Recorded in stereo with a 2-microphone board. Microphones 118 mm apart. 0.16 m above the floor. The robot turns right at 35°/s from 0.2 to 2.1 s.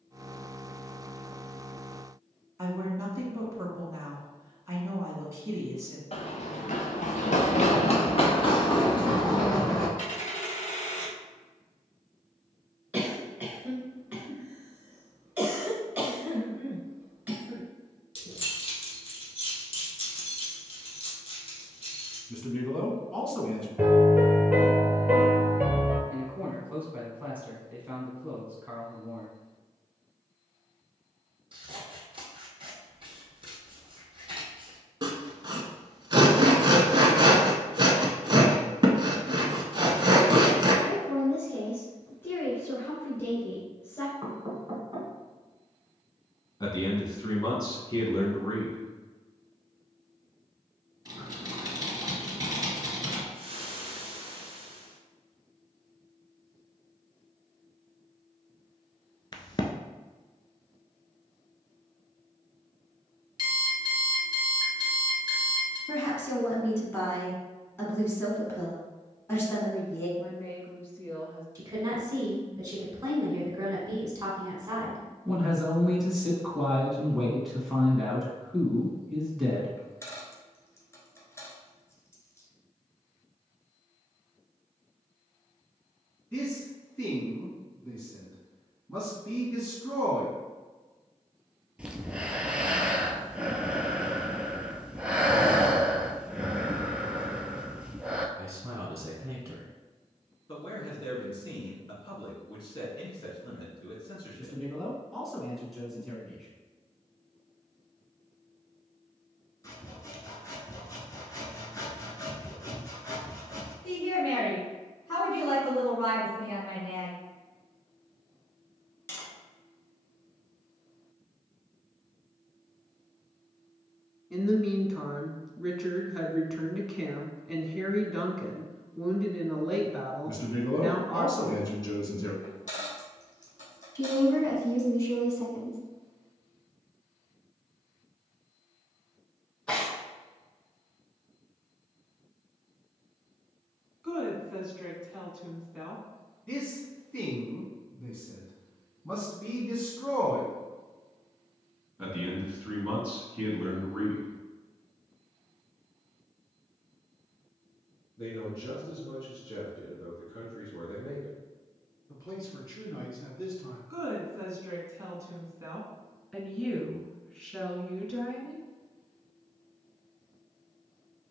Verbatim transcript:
I wear nothing but purple now. I know I look hideous in purple. Mister Bigelow also answered. In a corner close by the plaster, they found the clothes Carl had worn. Therefore, in this case, the theory of Sir Humphrey Davy, sec- At the end of three months, he had learned to read. Perhaps you'll want me to buy a blue sofa pillow. Or just another gig. My maid, Lucille, has... She could not see, but she could plainly hear the grown-up bees talking outside. One has only to sit quiet and wait to find out who is dead. This thing, they said, must be destroyed. I smiled as I thanked her. But where has there been seen a public which set any such limit to its censorship? Mister Bigelow also answered Joe's interrogation. See here, Mary. How would you like a little ride with me on my nag? In the meantime, Richard had returned to camp, and Harry Duncan, wounded in a late battle, Mister Bigelow now also answered Joe's interrogation. She lingered a few leisurely seconds. Good, says Drakestail to himself. This thing, they said, must be destroyed. At the end of three months, he had learned to read. They know just as much as Jeff did about the countries where they made it. The place for true knights at this time. Good, says Drakestail to himself. And you, shall you drive it?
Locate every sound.
2.6 s a woman speaking: 25° right (ahead or behind), 1.2 m
6.1 s running footsteps: 55° left (ahead or behind), 1.0 m; by 9.9 s 30° left (ahead or behind), 2 m
10.0 s a dropped coin: 85° left, 1.1 m
12.9 s a cough: 15° right (ahead or behind), 1.9 m
18.1 s keys jangling: 50° left (ahead or behind), 1.4 m
22.3 s a man speaking: 5° left (ahead or behind), 1.2 m
23.8 s a piano: 15° right (ahead or behind), 1.0 m
26.1 s a man speaking: 15° right (ahead or behind), 1.3 m
31.5 s scissors: 40° right (ahead or behind), 1.3 m
35.0 s sawing: 40° right (ahead or behind), 0.7 m
40.8 s a woman speaking: 20° left (ahead or behind), 1.8 m
44.2 s knocking: 35° right (ahead or behind), 1.5 m
46.6 s a man speaking: 35° left (ahead or behind), 1.4 m
51.0 s typing on a keyboard: 30° right (ahead or behind), 1.8 m
53.3 s frying: 45° right (ahead or behind), 1.3 m
59.3 s a crack: 40° left (ahead or behind), 0.6 m
63.4 s an alarm clock: 35° right (ahead or behind), 1.7 m
65.9 s a woman speaking: 20° left (ahead or behind), 1.5 m
70.2 s a woman speaking: 20° left (ahead or behind), 1.1 m
71.5 s a woman speaking: 30° right (ahead or behind), 1.3 m
75.2 s a man speaking: centre (ahead or behind), 1.7 m
79.8 s a dropped coin: 20° left (ahead or behind), 1.1 m
86.3 s a man speaking: 10° left (ahead or behind), 1.9 m
91.8 s breathing: 10° right (ahead or behind), 0.5 m
98.4 s a man speaking: 10° right (ahead or behind), 1.4 m
100.5 s a man speaking: 35° left (ahead or behind), 1.7 m
104.4 s a man speaking: centre (ahead or behind), 1.8 m
109.6 s sawing: 30° left (ahead or behind), 1.2 m
113.8 s a woman speaking: 30° left (ahead or behind), 1.6 m
119.1 s tapping: 20° left (ahead or behind), 1.5 m
124.3 s a woman speaking: centre (ahead or behind), 1.1 m
130.3 s a man speaking: 35° left (ahead or behind), 1.4 m
132.4 s a dropped coin: 85° left, 1.9 m
133.9 s a woman speaking: 25° left (ahead or behind), 1.2 m
139.7 s tearing paper: 10° left (ahead or behind), 1.2 m
144.0 s a woman speaking: 10° right (ahead or behind), 1.3 m
146.5 s a man speaking: 10° left (ahead or behind), 1.1 m
152.0 s a man speaking: 10° right (ahead or behind), 1.5 m
158.2 s a man speaking: 40° left (ahead or behind), 1.6 m
162.1 s a man speaking: 30° left (ahead or behind), 1.8 m
163.9 s a woman speaking: 25° right (ahead or behind), 1.3 m
166.3 s a woman speaking: 5° left (ahead or behind), 2.0 m